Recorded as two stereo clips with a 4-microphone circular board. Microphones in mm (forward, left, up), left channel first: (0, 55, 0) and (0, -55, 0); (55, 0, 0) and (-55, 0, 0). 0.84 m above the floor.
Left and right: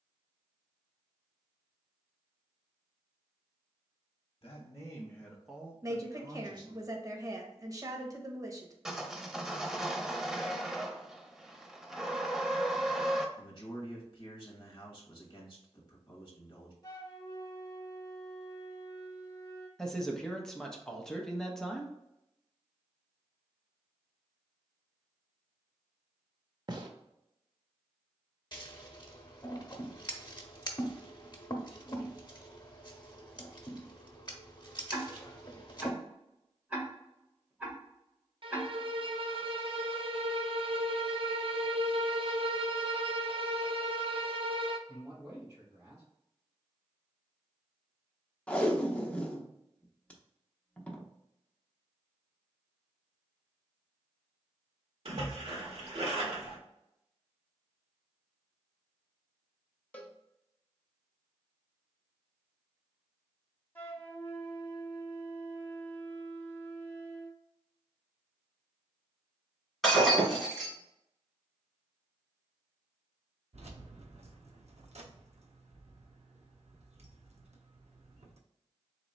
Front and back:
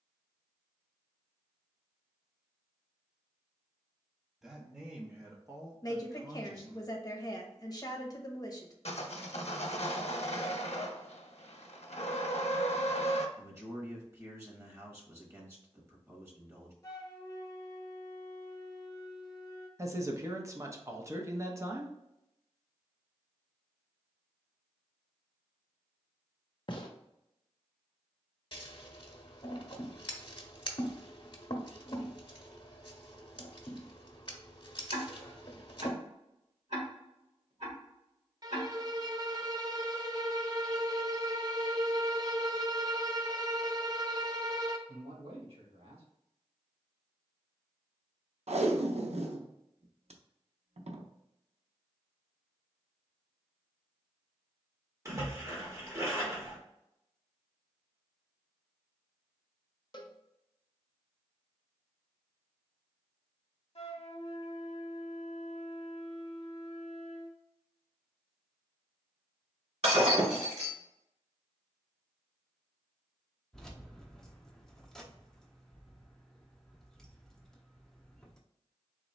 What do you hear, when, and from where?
4.4 s a man speaking: 100° left, 1.1 m; by 6.8 s 125° right, 1.5 m
5.8 s a woman speaking: 45° right, 0.9 m
8.8 s sawing: 5° right, 0.7 m
13.4 s a man speaking: 125° left, 1.1 m
16.8 s a flute: 50° left, 1.1 m
19.8 s a man speaking: 170° left, 0.7 m
26.7 s a gunshot: 40° right, 0.6 m
28.5 s scissors: 40° left, 0.8 m
34.9 s ticking: 165° right, 1.6 m
38.4 s a violin: 125° right, 0.6 m
44.9 s a man speaking: 150° right, 2 m
48.5 s tape being pulled: 170° left, 0.7 m
55.0 s a splash: 115° right, 1.4 m
59.9 s a cowbell: 20° left, 0.6 m
63.8 s a flute: 20° left, 0.8 m
69.8 s breaking glass: straight behind, 2 m
73.5 s keys jangling: 85° right, 0.8 m